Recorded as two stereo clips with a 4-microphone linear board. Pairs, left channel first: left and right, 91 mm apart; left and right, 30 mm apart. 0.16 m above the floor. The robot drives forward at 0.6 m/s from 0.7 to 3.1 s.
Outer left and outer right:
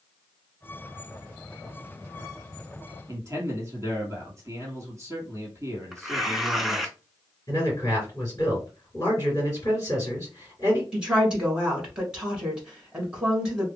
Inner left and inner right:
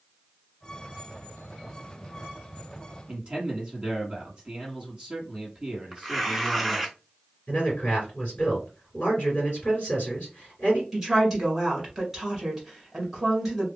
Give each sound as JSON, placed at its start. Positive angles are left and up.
{"t": 3.1, "sound": "a man speaking", "side_deg": -30, "distance_m": 2.0}
{"t": 5.9, "sound": "tearing paper", "side_deg": -5, "distance_m": 0.5}
{"t": 7.5, "sound": "a man speaking", "side_deg": 35, "distance_m": 2.5}
{"t": 10.9, "sound": "a woman speaking", "side_deg": -10, "distance_m": 1.7}